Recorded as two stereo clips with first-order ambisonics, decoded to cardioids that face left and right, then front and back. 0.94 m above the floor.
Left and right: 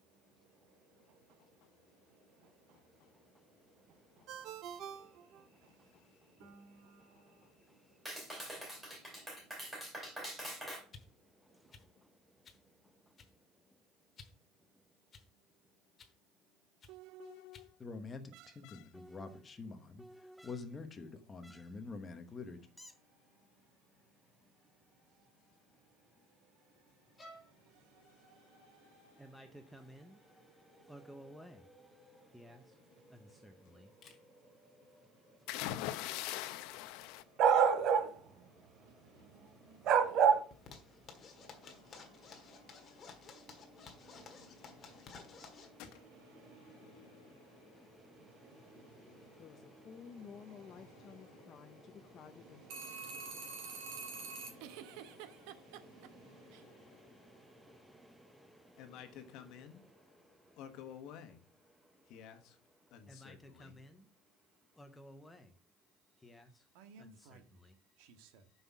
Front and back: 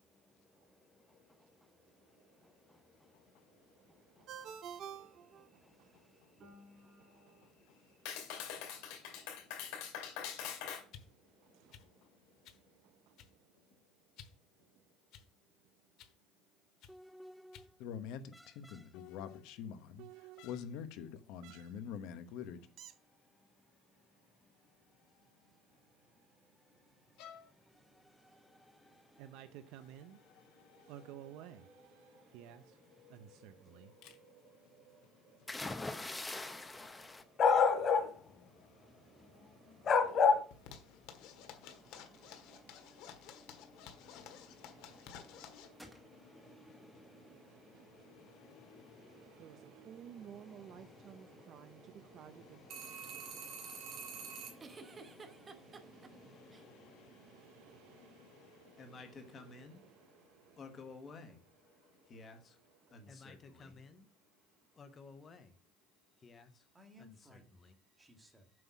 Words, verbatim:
The romantic temperament of Robert Schumann was nurtured on German Romantic literature. Am I to come in or go away? He asked uncertainly. Am I to come in or go away? He asked uncertainly. Am I to come in or go away? He asked I am uncertainly. Fine, she said.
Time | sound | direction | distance
4.3 | a ringtone | 135° right | 0.9 m
6.4 | a piano | 115° right | 4 m
8.1 | a clap | 5° right | 2.5 m
10.9 | a whoosh | 30° left | 0.9 m
17.8 | a man speaking | 20° left | 1.0 m
22.8 | a squeak | 175° left | 0.6 m
27.2 | a violin | 15° left | 1.7 m
29.2 | a man speaking | straight behind | 0.5 m
34.0 | a camera shutter | 30° left | 1.7 m
35.5 | a splash | 80° left | 0.6 m
37.4 | a dog barking | 55° right | 1.1 m
40.5 | a zipper | 25° left | 1.4 m
45.8 | a gunshot | 90° left | 1.3 m
49.4 | a woman speaking | 140° left | 0.5 m
52.7 | a phone ringing | 125° right | 2.5 m
54.6 | a giggle | 110° right | 0.7 m
58.8 | a man speaking | 60° left | 1.3 m
63.1 | a man speaking | 25° left | 0.9 m
66.8 | a man speaking | 100° right | 1.4 m